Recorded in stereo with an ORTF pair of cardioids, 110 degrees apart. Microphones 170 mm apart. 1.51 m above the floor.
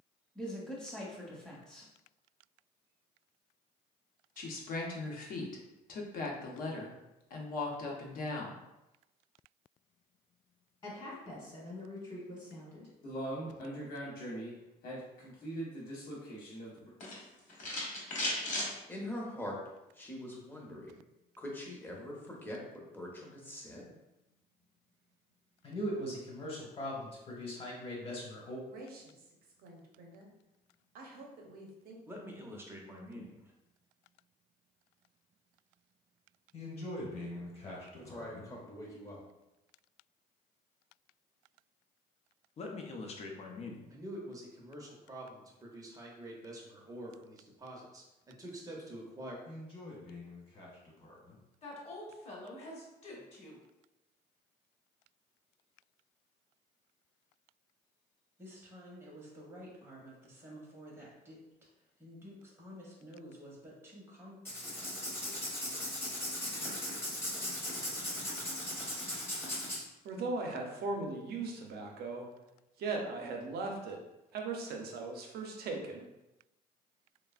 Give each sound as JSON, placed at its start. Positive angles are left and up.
{"t": 0.3, "sound": "a man speaking", "azimuth_deg": 5, "distance_m": 0.8}
{"t": 4.4, "sound": "a woman speaking", "azimuth_deg": 55, "distance_m": 0.7}
{"t": 10.8, "sound": "a woman speaking", "azimuth_deg": 30, "distance_m": 1.2}
{"t": 13.0, "sound": "a man speaking", "azimuth_deg": 60, "distance_m": 1.0}
{"t": 17.0, "sound": "a rattle", "azimuth_deg": 45, "distance_m": 1.0}
{"t": 18.9, "sound": "a man speaking", "azimuth_deg": 10, "distance_m": 0.7}
{"t": 25.6, "sound": "a man speaking", "azimuth_deg": 35, "distance_m": 1.1}
{"t": 28.7, "sound": "a woman speaking", "azimuth_deg": -65, "distance_m": 0.7}
{"t": 32.1, "sound": "a man speaking", "azimuth_deg": -15, "distance_m": 0.6}
{"t": 36.5, "sound": "a man speaking", "azimuth_deg": 40, "distance_m": 1.1}
{"t": 38.0, "sound": "a man speaking", "azimuth_deg": 20, "distance_m": 0.8}
{"t": 42.6, "sound": "a man speaking", "azimuth_deg": 40, "distance_m": 0.5}
{"t": 43.9, "sound": "a man speaking", "azimuth_deg": -20, "distance_m": 0.6}
{"t": 49.5, "sound": "a man speaking", "azimuth_deg": 30, "distance_m": 1.2}
{"t": 51.6, "sound": "a woman speaking", "azimuth_deg": 40, "distance_m": 1.1}
{"t": 58.4, "sound": "a woman speaking", "azimuth_deg": -15, "distance_m": 0.7}
{"t": 64.5, "sound": "writing", "azimuth_deg": 15, "distance_m": 0.8}
{"t": 70.0, "sound": "a man speaking", "azimuth_deg": -65, "distance_m": 0.6}